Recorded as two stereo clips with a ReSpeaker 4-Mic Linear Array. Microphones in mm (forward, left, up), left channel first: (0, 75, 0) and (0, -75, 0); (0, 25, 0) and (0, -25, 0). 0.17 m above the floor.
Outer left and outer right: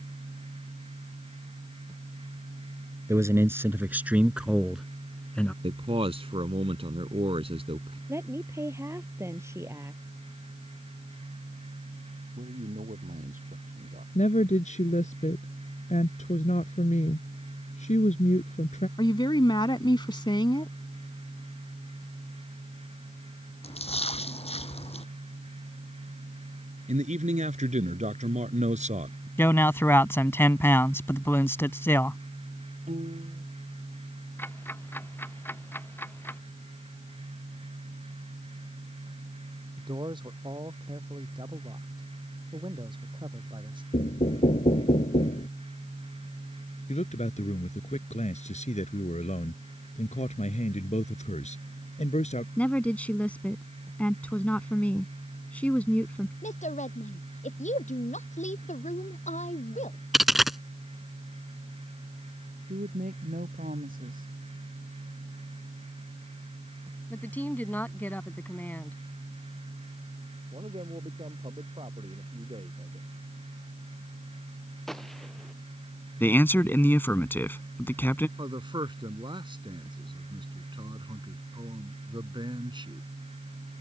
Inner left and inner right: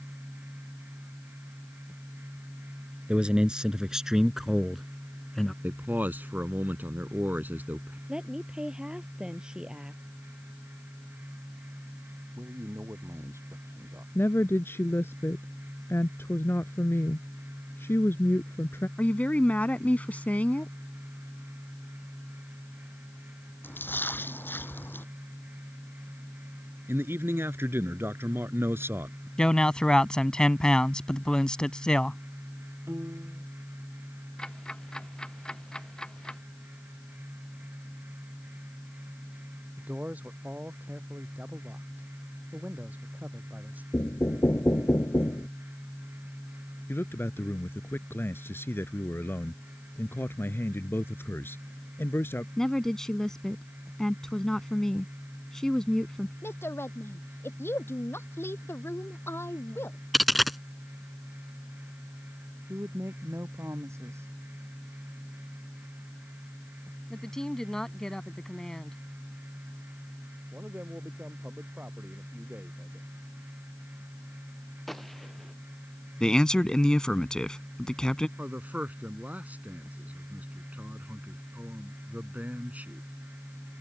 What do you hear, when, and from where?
3.1 s a man speaking: 20° right (ahead or behind); by 5.5 s 10° left (ahead or behind)
5.6 s a man speaking: 45° right (ahead or behind)
8.1 s a woman speaking: 20° right (ahead or behind)
12.3 s a man speaking: 70° right (ahead or behind)
14.2 s a woman speaking: 60° left (ahead or behind)
19.0 s a woman speaking: 35° left (ahead or behind)
23.6 s a splash: 45° left (ahead or behind)
26.9 s a man speaking: 60° right (ahead or behind)
29.4 s a man speaking: 15° left (ahead or behind)
32.9 s a piano: 60° right (ahead or behind)
34.4 s ticking: 15° left (ahead or behind)
39.8 s a man speaking: 35° right (ahead or behind)
43.9 s knocking: 65° left (ahead or behind)
46.9 s a man speaking: 55° left (ahead or behind)
52.6 s a woman speaking: 10° left (ahead or behind)
56.4 s a woman speaking: 60° left (ahead or behind)
60.1 s a dropped coin: centre (ahead or behind)
62.7 s a woman speaking: 80° right
67.1 s a woman speaking: 15° left (ahead or behind)
70.5 s a man speaking: 40° right (ahead or behind)
74.9 s a gunshot: centre (ahead or behind)
76.2 s a man speaking: 15° left (ahead or behind)
78.4 s a man speaking: 35° right (ahead or behind)